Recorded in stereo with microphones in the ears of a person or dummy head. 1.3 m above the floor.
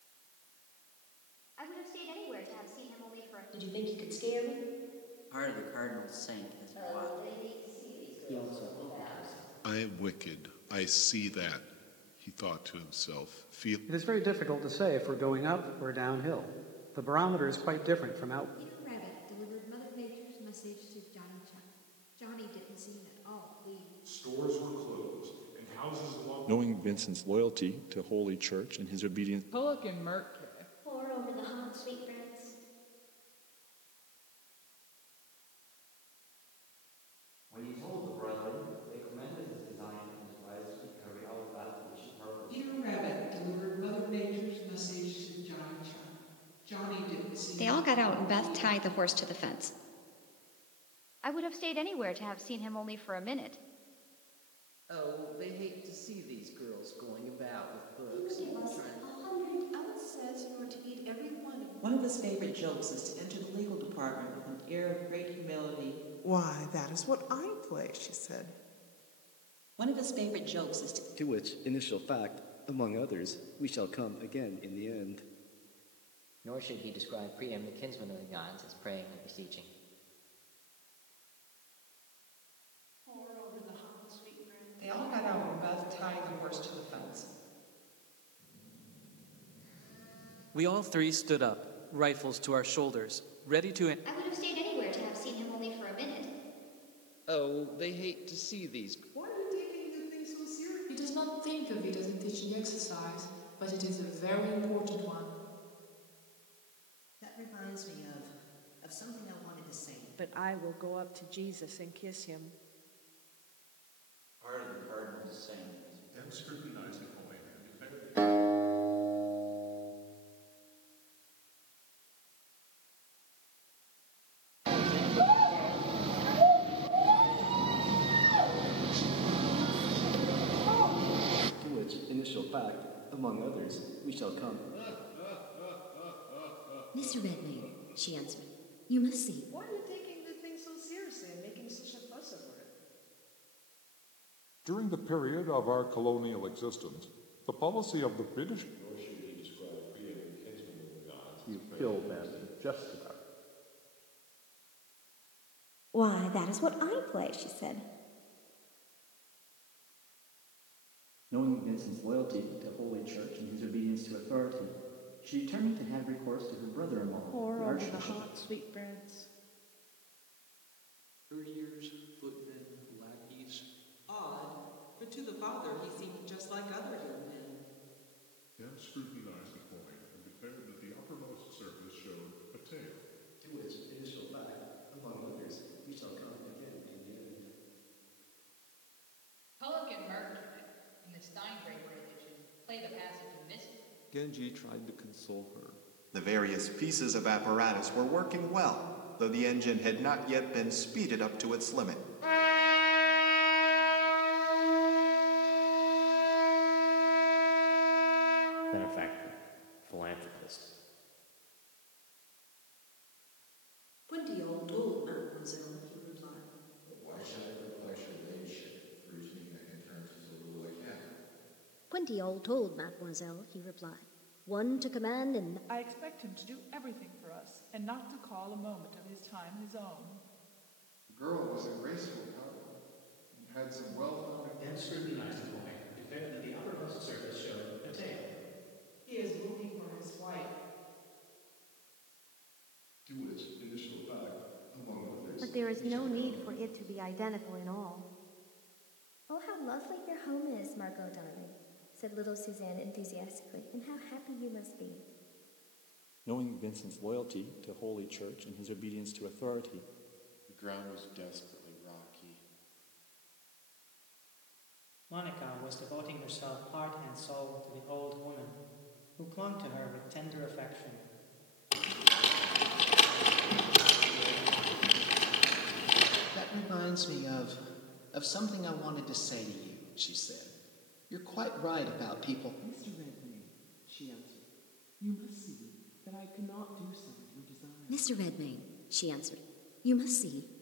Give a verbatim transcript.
I would have stayed anywhere to have seen him only for... Did you think you could scare me? Heart of the Cardinal sank as we watched. He also... I am wicked. I see that, he thought to himself. Feel... It is very difficult to say if we're going up or downhill. The barometer is quite different from out... Peter Rabbit delivered Mother Nature's message to Johnny Chuck. Johnny didn't seem at all pleased. Stores were closed, and houses along... Knowing Vincent's loyalty to Holy Church and his obedience... Pollock and Merck... Pour over the hot sweetbreads. When he told the brethren, they commended his design and his wisely to carry out that which he purposed. Peter Rabbit delivered Mother Nature's message to Johnny Chuck. Johnny didn't see... They all got out and Beth tied the horse to the fence. I would have stayed anywhere to have seen him only for a minute. Oh, they hate to see these girls going about with books. You would give us a hundred ounces in order to eat every one of them. One of his favorite jokes is to enter the legal department with an air of great humility. Why, that is what I play, she said. One of his favorite jokes is to... To which, initial fact, among others, we shall come again in the end. Nor should he describe Priam, the kinsman of the gods, as praying and beseeching. They all got out and Beth tied the horse to the fence. We all three stood up, rifles to our shoulders, ready to... I would have stayed anywhere to have seen him only for a minute. Oh, they hate to see these... Why are you taking the thing so seriously? He does not think of it as a teaching exercise, but it is a very important one. That reminds me of, of something I wanted to say. But I will go up to Jesus and kiss him. Heart of the Cardinal sank. Then scrutinizing away and declared... To which, initial fact, among others, we shall come. Mister Redmayer, she answered, you must see. Why are you taking the thing so seriously and making such a fuss over it? During the period of our colonial existence, the policy of the British... Nor should he describe Priam, the kinsman of the gods. You killed them just about. Why, that is what I play, she said. Knowing Vincent's loyalty to Holy Church and his obedience to authority, she determined to have recourse to her brother-in-law, Pour the Archbishop. Pour over the hot sweetbreads. Courtiers, footmen, lackeys. Odd, but to the father he seemed just like other young men. Then scrutinized the coin and declared that the uppermost surface showed a tail. To which, initial fact, among others, we shall come again in the end. Pollock and Merck, in the Steinbreaker edition, play the passage and miss it. Genji tried to console her. The various pieces of apparatus were working well, though the engine had not yet been speeded up to its limit. Benefactor, philanthropist. Twenty old old, mademoiselle, he replied. But why should I put pleasure in age reasoning that in terms is a little like that? Twenty all told, mademoiselle, he replied. One to command and... I expect him to do everything for us, and not to call a moment of his time his own. The girl was a graceful couple, and had some well-founded... And scrutinized the boy, declared that the uppermost surface showed a tail. He is looking for his wife. To which, initial fact, among others... But there is no need for it to be identical in all. Oh, how lovely your home is, Margot darling, said little Suzanne enthusiastically, and how happy you must be. Knowing Vincent's loyalty to Holy Church and his obedience to authority, the ground was desperately rocky. Monica was devoting herself heart and soul to the old woman, who clung to her with tender affection. That reminds me of, of something I wanted to say to you, she said. You're quite right about people. Mister Redmayer, she answered, you must see that I cannot do something you desire. Mister Redmayer, she answered, you must see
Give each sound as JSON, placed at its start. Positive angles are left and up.
{"t": 1.6, "sound": "a woman speaking", "side_deg": 10, "distance_m": 3.5}
{"t": 3.5, "sound": "a woman speaking", "side_deg": 25, "distance_m": 5.5}
{"t": 5.3, "sound": "a man speaking", "side_deg": 80, "distance_m": 2.0}
{"t": 6.8, "sound": "a woman speaking", "side_deg": 25, "distance_m": 4.5}
{"t": 8.3, "sound": "a man speaking", "side_deg": 50, "distance_m": 2.5}
{"t": 9.6, "sound": "a man speaking", "side_deg": 70, "distance_m": 0.6}
{"t": 13.9, "sound": "a man speaking", "side_deg": -20, "distance_m": 0.9}
{"t": 18.6, "sound": "a woman speaking", "side_deg": 75, "distance_m": 1.9}
{"t": 24.1, "sound": "a man speaking", "side_deg": -85, "distance_m": 4.5}
{"t": 26.5, "sound": "a man speaking", "side_deg": -40, "distance_m": 0.6}
{"t": 29.5, "sound": "a woman speaking", "side_deg": 30, "distance_m": 0.6}
{"t": 30.8, "sound": "a woman speaking", "side_deg": 40, "distance_m": 6.0}
{"t": 37.5, "sound": "a man speaking", "side_deg": 5, "distance_m": 9.5}
{"t": 42.5, "sound": "a woman speaking", "side_deg": 55, "distance_m": 8.5}
{"t": 47.6, "sound": "a woman speaking", "side_deg": 45, "distance_m": 1.0}
{"t": 51.2, "sound": "a woman speaking", "side_deg": 5, "distance_m": 0.5}
{"t": 54.9, "sound": "a woman speaking", "side_deg": -70, "distance_m": 1.7}
{"t": 58.1, "sound": "a woman speaking", "side_deg": 80, "distance_m": 10.0}
{"t": 59.7, "sound": "a woman speaking", "side_deg": -80, "distance_m": 5.0}
{"t": 61.8, "sound": "a woman speaking", "side_deg": -45, "distance_m": 2.0}
{"t": 66.2, "sound": "a woman speaking", "side_deg": 55, "distance_m": 1.0}
{"t": 69.8, "sound": "a woman speaking", "side_deg": -65, "distance_m": 2.5}
{"t": 71.2, "sound": "a man speaking", "side_deg": 45, "distance_m": 0.8}
{"t": 76.4, "sound": "a man speaking", "side_deg": -15, "distance_m": 1.5}
{"t": 83.0, "sound": "a woman speaking", "side_deg": -55, "distance_m": 8.0}
{"t": 84.8, "sound": "a woman speaking", "side_deg": -90, "distance_m": 6.5}
{"t": 88.4, "sound": "a phone buzzing", "side_deg": 75, "distance_m": 8.5}
{"t": 90.5, "sound": "a man speaking", "side_deg": -55, "distance_m": 0.5}
{"t": 94.0, "sound": "a woman speaking", "side_deg": 50, "distance_m": 4.0}
{"t": 97.3, "sound": "a woman speaking", "side_deg": 35, "distance_m": 0.8}
{"t": 99.2, "sound": "a woman speaking", "side_deg": 65, "distance_m": 2.0}
{"t": 100.9, "sound": "a woman speaking", "side_deg": 65, "distance_m": 4.0}
{"t": 107.2, "sound": "a man speaking", "side_deg": 45, "distance_m": 3.0}
{"t": 110.2, "sound": "a woman speaking", "side_deg": -55, "distance_m": 0.7}
{"t": 114.4, "sound": "a man speaking", "side_deg": -20, "distance_m": 6.0}
{"t": 116.1, "sound": "a man speaking", "side_deg": -65, "distance_m": 6.5}
{"t": 118.2, "sound": "a guitar", "side_deg": -10, "distance_m": 2.0}
{"t": 124.7, "sound": "a scream", "side_deg": -30, "distance_m": 0.7}
{"t": 131.6, "sound": "a man speaking", "side_deg": -30, "distance_m": 2.5}
{"t": 134.7, "sound": "laughter", "side_deg": 55, "distance_m": 2.5}
{"t": 136.9, "sound": "a woman speaking", "side_deg": 65, "distance_m": 1.5}
{"t": 139.5, "sound": "a woman speaking", "side_deg": 15, "distance_m": 3.5}
{"t": 144.7, "sound": "a man speaking", "side_deg": 20, "distance_m": 0.7}
{"t": 148.8, "sound": "a man speaking", "side_deg": 35, "distance_m": 4.5}
{"t": 151.5, "sound": "a man speaking", "side_deg": -15, "distance_m": 1.2}
{"t": 155.9, "sound": "a woman speaking", "side_deg": 25, "distance_m": 0.8}
{"t": 161.3, "sound": "a man speaking", "side_deg": -60, "distance_m": 1.8}
{"t": 167.3, "sound": "a woman speaking", "side_deg": 20, "distance_m": 1.4}
{"t": 171.3, "sound": "a man speaking", "side_deg": -70, "distance_m": 3.5}
{"t": 174.1, "sound": "a woman speaking", "side_deg": 65, "distance_m": 4.0}
{"t": 178.6, "sound": "a man speaking", "side_deg": 55, "distance_m": 2.5}
{"t": 183.4, "sound": "a man speaking", "side_deg": 80, "distance_m": 7.5}
{"t": 189.6, "sound": "a woman speaking", "side_deg": -55, "distance_m": 7.5}
{"t": 194.1, "sound": "a man speaking", "side_deg": 75, "distance_m": 1.2}
{"t": 196.1, "sound": "a man speaking", "side_deg": -55, "distance_m": 1.5}
{"t": 202.2, "sound": "a trumpet", "side_deg": 55, "distance_m": 1.4}
{"t": 208.7, "sound": "a man speaking", "side_deg": 40, "distance_m": 1.0}
{"t": 214.1, "sound": "a woman speaking", "side_deg": 65, "distance_m": 5.0}
{"t": 216.9, "sound": "a man speaking", "side_deg": 55, "distance_m": 9.5}
{"t": 221.9, "sound": "a woman speaking", "side_deg": 15, "distance_m": 0.6}
{"t": 225.7, "sound": "a woman speaking", "side_deg": -10, "distance_m": 1.6}
{"t": 231.1, "sound": "a man speaking", "side_deg": -80, "distance_m": 3.0}
{"t": 234.6, "sound": "a man speaking", "side_deg": 55, "distance_m": 5.0}
{"t": 239.1, "sound": "a woman speaking", "side_deg": 45, "distance_m": 5.5}
{"t": 243.1, "sound": "a man speaking", "side_deg": 60, "distance_m": 7.0}
{"t": 245.4, "sound": "a woman speaking", "side_deg": -10, "distance_m": 1.1}
{"t": 249.3, "sound": "a woman speaking", "side_deg": 50, "distance_m": 1.4}
{"t": 256.3, "sound": "a man speaking", "side_deg": 20, "distance_m": 0.8}
{"t": 260.5, "sound": "a man speaking", "side_deg": 40, "distance_m": 2.0}
{"t": 265.1, "sound": "a man speaking", "side_deg": 40, "distance_m": 3.0}
{"t": 271.7, "sound": "typing on a keyboard", "side_deg": 45, "distance_m": 1.8}
{"t": 276.4, "sound": "a man speaking", "side_deg": 30, "distance_m": 2.0}
{"t": 282.6, "sound": "a woman speaking", "side_deg": 15, "distance_m": 1.8}
{"t": 287.9, "sound": "a woman speaking", "side_deg": 70, "distance_m": 0.9}